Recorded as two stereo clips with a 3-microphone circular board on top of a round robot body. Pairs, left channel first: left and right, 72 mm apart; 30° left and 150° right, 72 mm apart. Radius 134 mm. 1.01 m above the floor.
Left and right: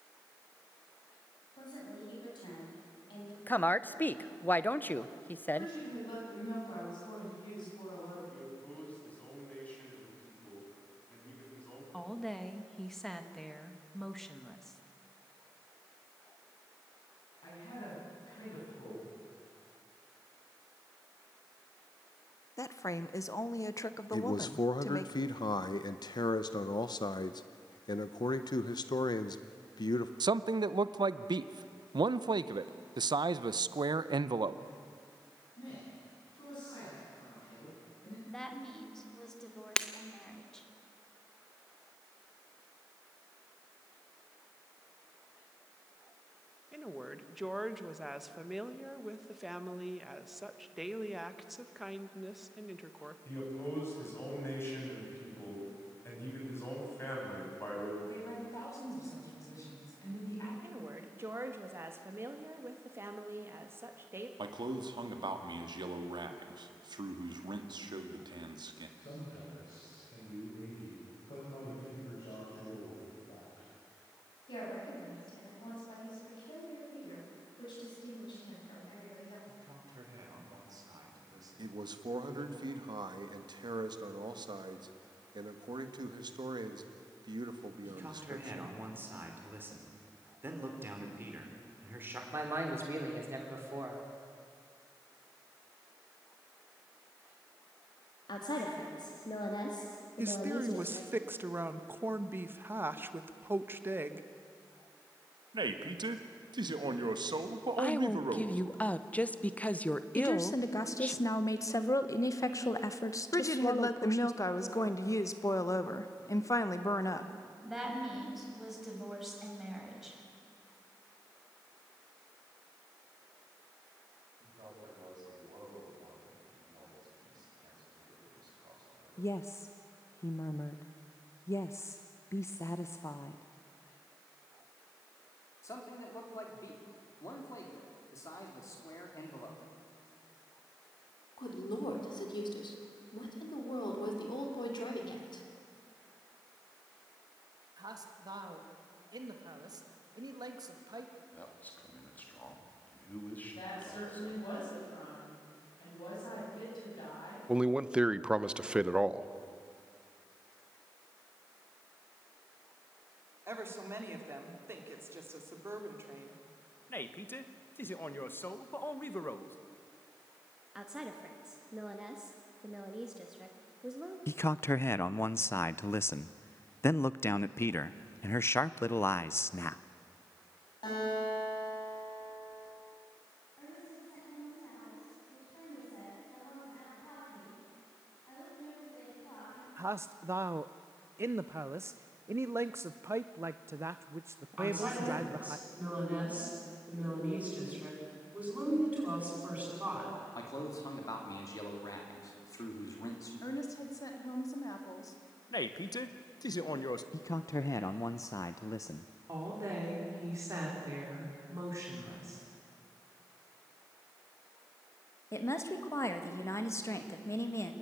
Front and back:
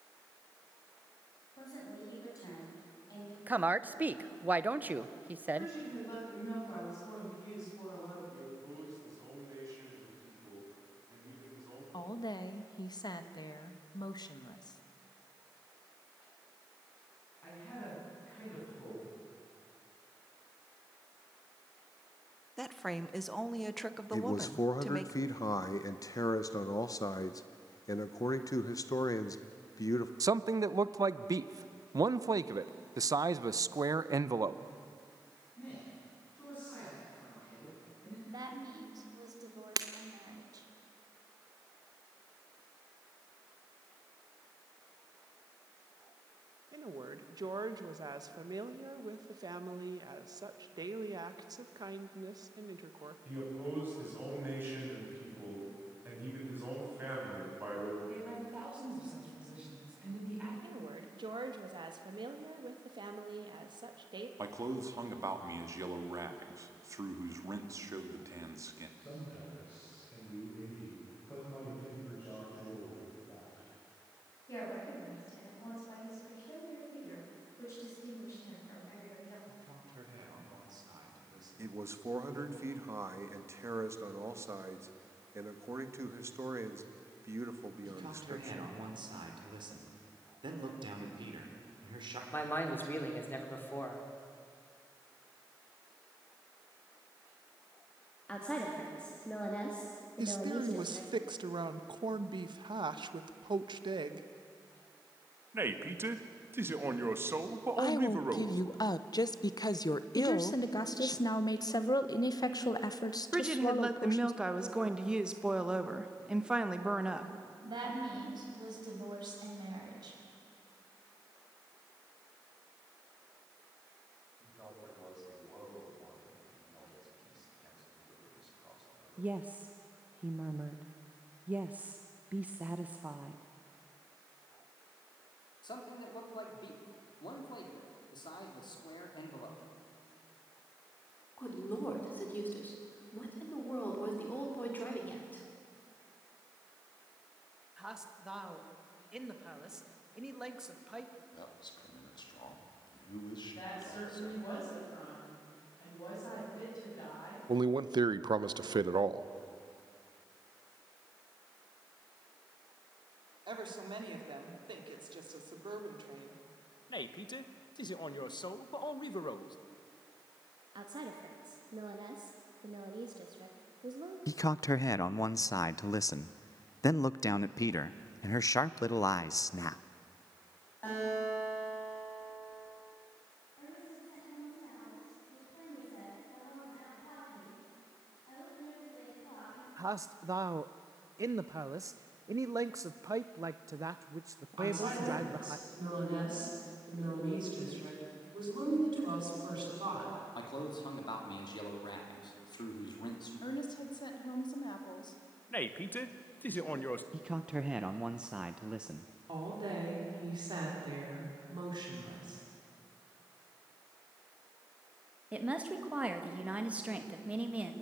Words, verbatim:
Presently he returned, and... Come, Art, speak. Why don't you? He said. Pershing had let me know I was going to use four eleven. He opposed his own nation and people, and even his own... All day he sat there, motionless. I had a kind of hope. That frame is only a trick of the woman. It was four hundred feet high and terraced on all sides, and according to historians, beautiful. Something that looked like beef, one flake of it, the size of a square envelope. That meat was divorce and marriage. In a word, George was as familiar with the family as such daily acts of kindness and intercourse. He opposed his own nation and people, and even his own family by the... They led thousands of such positions, and in the... In a word, George was as familiar with the family as such daily... My clothes hung about me as yellow rags, through whose rents showed the tan skin. Sometimes, in the evening, put on the finger jar They are recognized at once by his peculiar figure, which distinguished him from every other fellow. Topped her head on one side. It was four hundred feet high and terraced on all sides, and according to historians, beautiful beyond description. She tossed her head on one side to listen, then looked down at Peter. Her shock. My mind was reeling as never before. Outside of this, Milanese... His theory was fixed around corned beef hash with poached egg. Nay, Peter, is it on your soul? But I won't give you up just because you're ill. Peter and Augustus now made several ineffectual efforts to Bridget had let the milk I was going to use boil over and finally burn up. That meat was divorce and marriage. Yes, he murmured. Yes, be satisfied. Something that looked like beef, one flavor, the size of a square envelope. Good Lord, said Eustace. What in the world was the old boy driving at? Hast thou, in the palace, any lengths of pipe? That was coming in strong. Who is she? That certainly was the crime. And was I fit to die? Only one theory promised to fit at all. Ever so many of them think it's just a suburban train. Nay, Peter, is it on your soul, but on River Road? Outside of France, Milanese, the Milanese district, was low. He cocked her head on one side to listen, then looked down at Peter, and her sharp little eyes snapped. Hast thou, in the palace, any lengths of pipe like to that which the Quabos drive behind? Milanese, the Milanese district, was Louis the Twelfth's first thought. My clothes hung about me as yellow rags, through whose rinse... Ernest had sent home some apples. Nay, Peter, is it on yours? He cocked her head on one side to listen. All day he sat there, motionless. It must require the united strength of many men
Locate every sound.
1.6 s a woman speaking: 70° left, 7 m; by 3.4 s 80° left, 7.5 m
3.5 s a woman speaking: 150° left, 0.9 m
5.5 s a woman speaking: 80° left, 8.5 m
8.3 s a man speaking: 160° left, 7 m
11.9 s a woman speaking: 5° left, 1.3 m
17.4 s a man speaking: 95° left, 9.5 m
22.6 s a woman speaking: 115° left, 1.0 m
24.1 s a man speaking: 70° left, 0.6 m
30.2 s a man speaking: 110° right, 0.6 m
35.6 s a man speaking: 95° left, 10 m
38.3 s a woman speaking: 170° left, 3 m
39.8 s breaking glass: 170° left, 0.6 m
46.7 s a woman speaking: 175° right, 1.4 m
53.2 s a man speaking: 145° left, 7.5 m
58.0 s a woman speaking: 135° left, 8 m
60.6 s a woman speaking: 145° right, 1.8 m
64.4 s a man speaking: 105° right, 1.9 m
69.0 s a man speaking: 100° left, 7 m
74.5 s a woman speaking: 80° left, 9 m
79.5 s a man speaking: 120° right, 5 m
81.6 s a man speaking: 100° right, 1.6 m
87.8 s a man speaking: 150° right, 3.5 m
92.3 s a man speaking: 35° right, 3 m
98.3 s a woman speaking: 105° left, 2 m
100.2 s a woman speaking: 150° right, 1.1 m
105.5 s a man speaking: 90° right, 1.5 m
107.8 s a woman speaking: 20° left, 0.9 m
110.2 s a woman speaking: 55° left, 1.1 m
113.3 s a woman speaking: 130° left, 1.3 m
117.6 s a woman speaking: 175° right, 6 m
124.4 s a man speaking: 65° right, 7 m
129.2 s a woman speaking: 140° left, 0.7 m
135.6 s a man speaking: 45° left, 3.5 m
141.4 s a woman speaking: 100° left, 3 m
147.8 s a man speaking: 70° right, 2.5 m
151.3 s a man speaking: 20° left, 2.5 m
153.5 s a woman speaking: 75° left, 9 m
157.5 s a man speaking: 165° right, 0.6 m
163.5 s a woman speaking: 145° right, 3 m
166.9 s a man speaking: 30° left, 1.1 m
170.8 s a woman speaking: 170° right, 1.5 m
174.3 s a man speaking: 50° left, 0.5 m
180.8 s a guitar: 95° left, 7.5 m
183.6 s a woman speaking: 35° left, 8.5 m
189.8 s a man speaking: 130° right, 0.6 m
194.6 s a woman speaking: 160° right, 9 m
200.3 s a man speaking: 50° left, 3 m
203.4 s a woman speaking: 50° left, 2 m
205.5 s a man speaking: 95° left, 1.0 m
207.1 s a man speaking: 130° left, 0.6 m
209.3 s a woman speaking: 135° right, 4 m
215.3 s a woman speaking: 140° left, 1.9 m